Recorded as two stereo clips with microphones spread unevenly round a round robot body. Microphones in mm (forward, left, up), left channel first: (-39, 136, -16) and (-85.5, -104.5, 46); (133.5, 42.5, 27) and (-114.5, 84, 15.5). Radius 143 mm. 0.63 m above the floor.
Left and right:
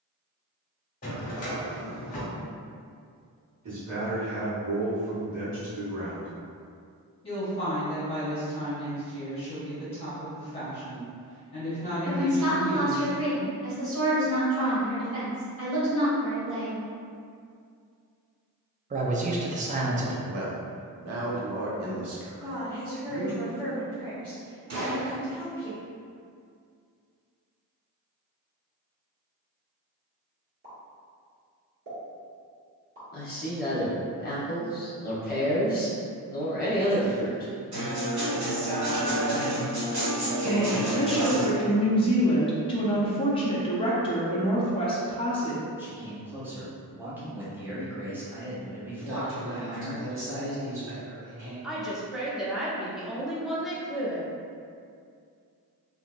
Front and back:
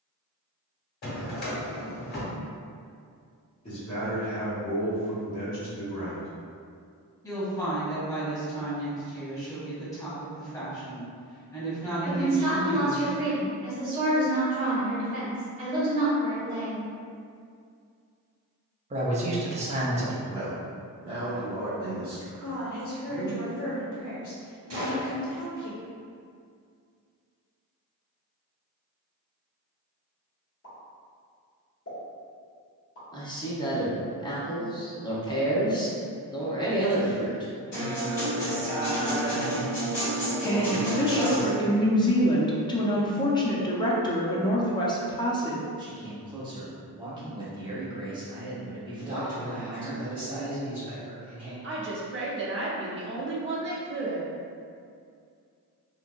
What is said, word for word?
Is batter to have rolled from the bench to the ground? You'll find that by this time next year, she'll be the top of the fashion. And if not You can start me whilst you're immediately, free, as the sword is not drawn in her defense. I looked not for it lay. For I was used to the silence of Well, now you are in the sky. God has heard your fervent prayers, and I have come to help you. I see neither apples, nor pears, nor any other fruit. A photographer in New Zealand to an unfortunate director of a Northwest Passage. She came closer, walking with the airy grace I had noted before. Doctor will have to medicize the inspector in hand. I just prayed that I'd be the only one that could.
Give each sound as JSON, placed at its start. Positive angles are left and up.
{"t": 1.0, "sound": "a drawer", "azimuth_deg": 15, "distance_m": 1.3}
{"t": 3.6, "sound": "a man speaking", "azimuth_deg": -70, "distance_m": 1.5}
{"t": 7.2, "sound": "a woman speaking", "azimuth_deg": 60, "distance_m": 1.2}
{"t": 12.1, "sound": "a woman speaking", "azimuth_deg": -130, "distance_m": 2.0}
{"t": 18.9, "sound": "a man speaking", "azimuth_deg": -160, "distance_m": 0.6}
{"t": 20.3, "sound": "a man speaking", "azimuth_deg": -125, "distance_m": 0.9}
{"t": 22.4, "sound": "a woman speaking", "azimuth_deg": -25, "distance_m": 1.4}
{"t": 24.7, "sound": "a gunshot", "azimuth_deg": -125, "distance_m": 1.6}
{"t": 30.6, "sound": "a pop", "azimuth_deg": -50, "distance_m": 1.7}
{"t": 33.1, "sound": "a man speaking", "azimuth_deg": 60, "distance_m": 1.1}
{"t": 37.7, "sound": "a guitar", "azimuth_deg": -60, "distance_m": 1.7}
{"t": 40.5, "sound": "a woman speaking", "azimuth_deg": 55, "distance_m": 0.6}
{"t": 45.8, "sound": "a man speaking", "azimuth_deg": 150, "distance_m": 1.0}
{"t": 49.0, "sound": "a man speaking", "azimuth_deg": -135, "distance_m": 1.8}
{"t": 51.6, "sound": "a woman speaking", "azimuth_deg": 160, "distance_m": 0.9}